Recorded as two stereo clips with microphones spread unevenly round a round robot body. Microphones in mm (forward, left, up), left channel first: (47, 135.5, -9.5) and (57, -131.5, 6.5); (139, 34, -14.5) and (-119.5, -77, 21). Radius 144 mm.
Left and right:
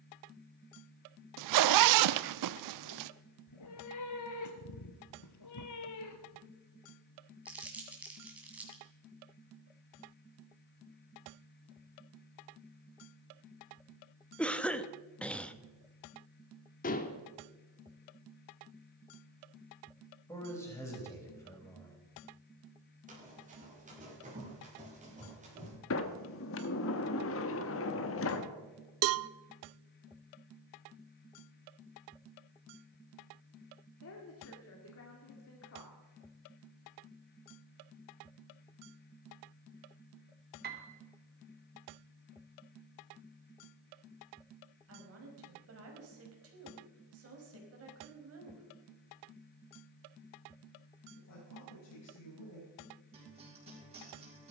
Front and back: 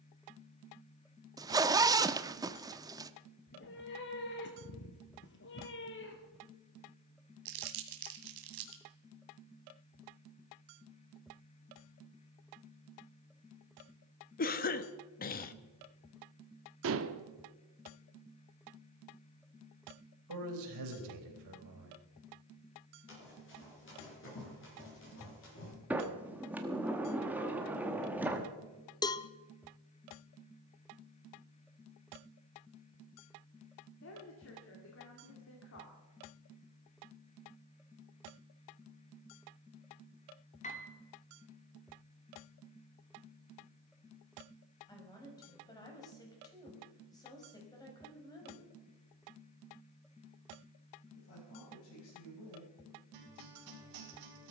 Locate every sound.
1.4 s a zipper: 75° right, 0.6 m
3.5 s a cat meowing: 80° left, 1.8 m
7.5 s crumpling: 175° right, 2.0 m
14.4 s a cough: 15° left, 0.9 m
16.8 s dishes clattering: 155° left, 0.8 m
20.3 s a man speaking: 175° left, 3.5 m
23.1 s running footsteps: 25° right, 9.5 m
25.9 s a sliding door: 115° left, 1.1 m
29.0 s a cowbell: 55° right, 0.5 m
34.0 s a woman speaking: 60° left, 2 m
40.6 s a piano: 35° right, 2.5 m
44.9 s a woman speaking: 55° right, 5 m
51.1 s a man speaking: 70° left, 5.5 m
53.1 s a guitar: 160° right, 5 m